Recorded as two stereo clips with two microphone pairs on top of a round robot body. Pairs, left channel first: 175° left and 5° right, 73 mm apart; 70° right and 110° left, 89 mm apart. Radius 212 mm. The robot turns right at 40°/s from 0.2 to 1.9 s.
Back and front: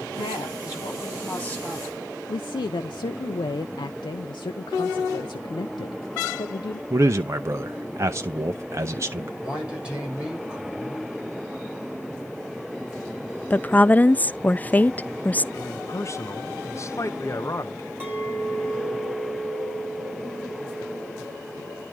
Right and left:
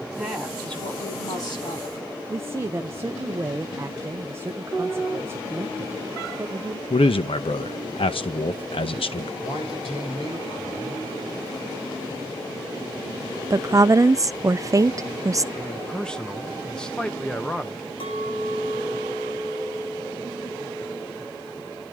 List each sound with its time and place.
0.1 s a woman speaking: 165° right, 7.5 m; by 2.0 s 95° right, 7.5 m
2.3 s a man speaking: 170° left, 0.6 m
6.9 s a man speaking: 55° right, 0.7 m
9.4 s a man speaking: 80° right, 5.5 m
13.5 s a woman speaking: 110° left, 0.7 m
15.5 s a man speaking: 150° right, 1.0 m
18.0 s a clink: 75° right, 5 m